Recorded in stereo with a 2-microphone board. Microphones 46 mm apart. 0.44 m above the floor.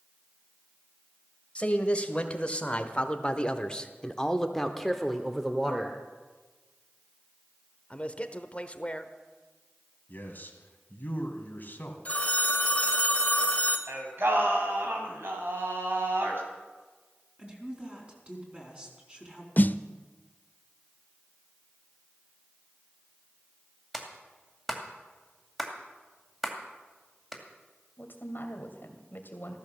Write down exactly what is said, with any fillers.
Saying this, he went to the side, followed by the others, and all looked out carefully over the water. I must get to the place where... Yes, you're yourself. Governors! And who that did best should have... What's the matter with him? Makes you wonder.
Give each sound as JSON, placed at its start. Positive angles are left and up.
{"t": 1.6, "sound": "a man speaking", "side_deg": 30, "distance_m": 1.9}
{"t": 7.9, "sound": "a man speaking", "side_deg": 30, "distance_m": 1.1}
{"t": 10.1, "sound": "a man speaking", "side_deg": 40, "distance_m": 2.5}
{"t": 12.1, "sound": "a phone ringing", "side_deg": 30, "distance_m": 1.2}
{"t": 13.9, "sound": "singing", "side_deg": -55, "distance_m": 3.0}
{"t": 17.4, "sound": "a woman speaking", "side_deg": -25, "distance_m": 4.0}
{"t": 19.6, "sound": "a snare drum", "side_deg": 45, "distance_m": 0.5}
{"t": 23.9, "sound": "a clap", "side_deg": 0, "distance_m": 2.5}
{"t": 28.0, "sound": "a woman speaking", "side_deg": 50, "distance_m": 2.5}